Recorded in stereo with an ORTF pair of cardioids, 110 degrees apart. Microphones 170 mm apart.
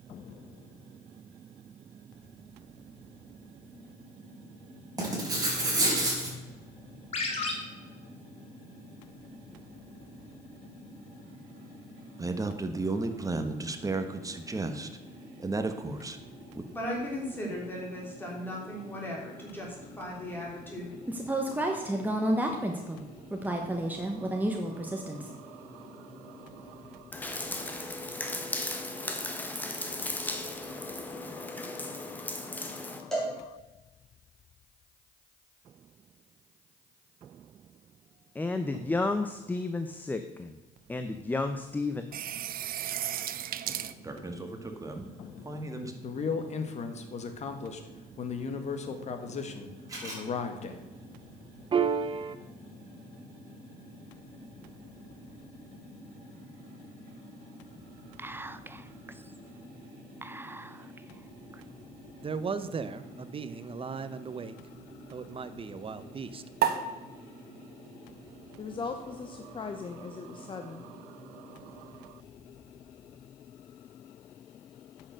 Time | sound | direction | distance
5.0 | writing | 20° right | 5 m
7.1 | a ringtone | 40° left | 2.5 m
12.2 | a man speaking | 20° right | 1.2 m
16.7 | a woman speaking | 10° left | 3.5 m
21.1 | a woman speaking | 10° right | 1.2 m
27.1 | dripping | 10° left | 1.4 m
33.1 | a cowbell | straight ahead | 5 m
38.4 | a man speaking | 10° left | 0.7 m
42.1 | a running tap | 60° right | 0.6 m
44.0 | a man speaking | 20° right | 1.8 m
46.0 | a man speaking | 40° left | 1.7 m
49.9 | a camera shutter | 20° right | 5.5 m
51.7 | a piano | 30° right | 0.6 m
58.2 | whispering | 15° right | 0.7 m
62.2 | a man speaking | 30° right | 0.8 m
66.6 | a pop | 65° right | 1.4 m
68.6 | a woman speaking | 30° left | 0.8 m